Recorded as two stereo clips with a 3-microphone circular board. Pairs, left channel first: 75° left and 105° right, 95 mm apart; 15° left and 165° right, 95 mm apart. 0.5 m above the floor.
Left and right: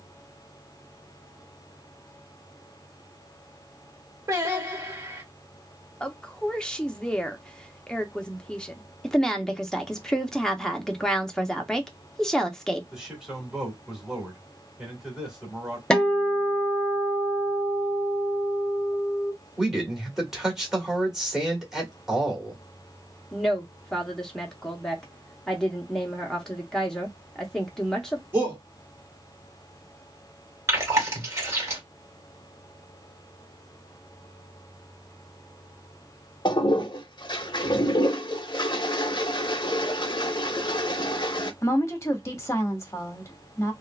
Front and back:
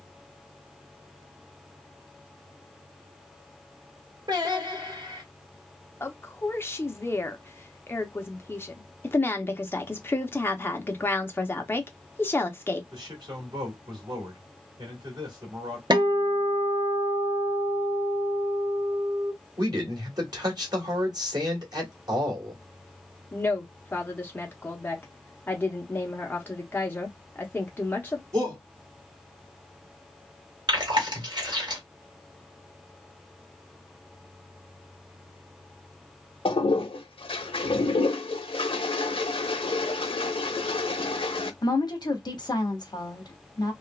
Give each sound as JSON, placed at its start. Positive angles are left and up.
{"t": 4.3, "sound": "singing", "azimuth_deg": -150, "distance_m": 1.7}
{"t": 6.0, "sound": "a woman speaking", "azimuth_deg": 10, "distance_m": 0.7}
{"t": 9.0, "sound": "a woman speaking", "azimuth_deg": 0, "distance_m": 0.7}
{"t": 12.9, "sound": "a man speaking", "azimuth_deg": 175, "distance_m": 1.9}
{"t": 15.9, "sound": "a guitar", "azimuth_deg": 155, "distance_m": 0.8}
{"t": 19.6, "sound": "a man speaking", "azimuth_deg": 170, "distance_m": 1.8}
{"t": 23.3, "sound": "a woman speaking", "azimuth_deg": 0, "distance_m": 0.9}
{"t": 28.3, "sound": "a shout", "azimuth_deg": -155, "distance_m": 1.6}
{"t": 30.7, "sound": "chewing", "azimuth_deg": -155, "distance_m": 2.0}
{"t": 36.5, "sound": "a toilet flushing", "azimuth_deg": 35, "distance_m": 0.6}
{"t": 41.6, "sound": "a woman speaking", "azimuth_deg": 25, "distance_m": 1.2}